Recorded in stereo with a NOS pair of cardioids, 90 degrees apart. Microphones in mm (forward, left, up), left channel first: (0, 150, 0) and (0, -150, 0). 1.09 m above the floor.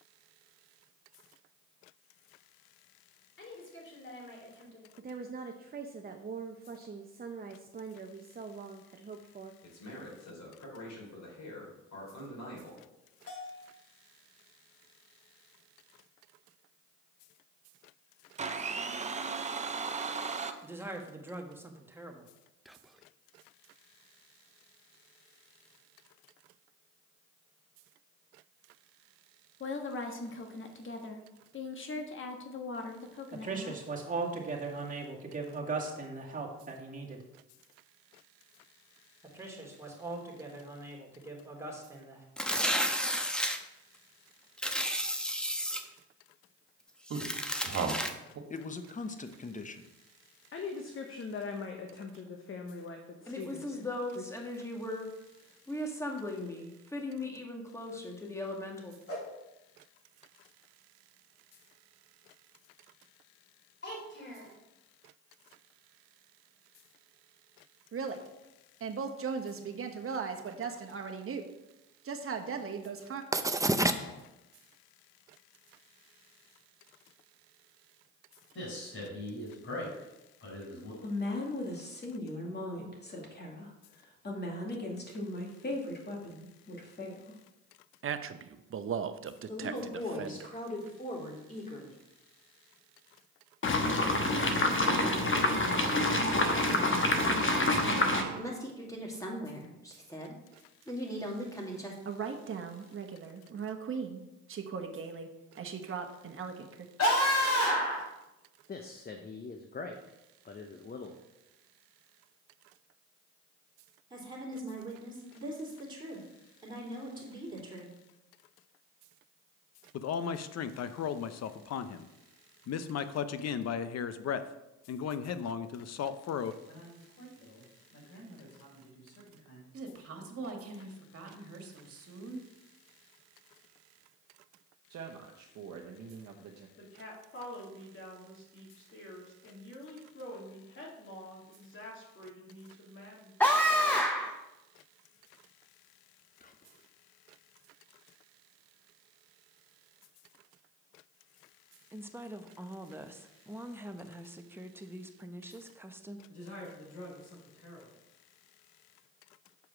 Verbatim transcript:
Any description that I might attempt to... There was not a trace of that warm, flushing sunrise splendor we so long had hoped for. Its merits as a preparation for the hair are undeniable. The desire for the drug was something terrible. Doubly. Boil the rice and coconut together, being sure to add to the water the coconut. Patricius was altogether unable to give Augustine the help that he needed. Patricius was altogether unable to give Augustine the help. It was a constant condition. Any description that I might attempt of the family life at Steventon. It was as though this energy were reassembling me, fitting me even closer to the elemental. Really, and both Joneses began to realize what Destin already knew, just how deadly those harm... This, said he, is great, but it is... A man with a singular mind, said Kara. A man against whom my favorite weapon would fail. Attribute beloved of detected offender. The little boys crowded forward eagerly. You must eat your dinner somewhere, she said. And you need only come in just... A right down, regular, royal queen, she quoted gaily, as she dropped an elegant curtsy. This, said he, is great, but it is little. As heaven is my witness, this is the truth, and I know it to be the truth. With all my strength, I hurled myself upon him, missed my clutch again by a hair's breadth, and going headlong into the salt furrow. Is it possible I can have forgotten her so soon? So much for the meaning of the gem. The cat followed me down the steep stairs, and nearly throwing me headlong, exasperated me to madness. Ah! In spite of all this, long habit has secured to these pernicious customs. The desire for the drug is something terrible.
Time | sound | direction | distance
3.4 | a woman speaking | 40° left | 3.5 m
5.0 | a woman speaking | 30° right | 0.7 m
9.6 | a man speaking | 60° left | 4.5 m
13.3 | a bell | 50° left | 2.5 m
18.4 | a blender | 25° right | 0.7 m
20.6 | a man speaking | 5° right | 1.4 m
22.6 | whispering | straight ahead | 0.8 m
29.6 | a woman speaking | 40° left | 1.4 m
33.3 | a man speaking | 25° right | 2 m
39.2 | a man speaking | 10° right | 2.5 m
42.4 | tearing paper | 5° left | 0.8 m
47.1 | a man speaking | 60° right | 1.7 m
48.5 | a man speaking | 25° left | 0.9 m
50.5 | a woman speaking | 45° left | 1.0 m
53.3 | a woman speaking | 10° left | 1.7 m
59.1 | a whoosh | 50° left | 2.5 m
63.8 | a child speaking | 40° left | 3.5 m
67.9 | a woman speaking | 45° right | 1.2 m
73.3 | writing | 10° right | 0.5 m
78.5 | a man speaking | 40° left | 4.5 m
81.0 | a woman speaking | 35° left | 2.5 m
88.0 | a man speaking | 45° right | 0.8 m
89.5 | a woman speaking | 25° left | 3.5 m
93.6 | boiling | 45° left | 1.0 m
98.3 | a woman speaking | 10° left | 2.5 m
102.0 | a woman speaking | 45° right | 1.2 m
107.0 | a scream | 60° left | 4.5 m
108.7 | a man speaking | 35° left | 0.8 m
114.1 | a woman speaking | 15° right | 3 m
119.9 | a man speaking | 60° left | 0.7 m
126.6 | a man speaking | 55° left | 4.5 m
129.7 | a woman speaking | 50° right | 1.9 m
134.9 | a man speaking | 65° right | 0.9 m
136.8 | a woman speaking | 40° left | 3 m
143.4 | a scream | 5° left | 0.8 m
146.4 | whispering | 30° left | 0.9 m
151.9 | a woman speaking | 5° right | 0.9 m
156.3 | a man speaking | 70° left | 3.5 m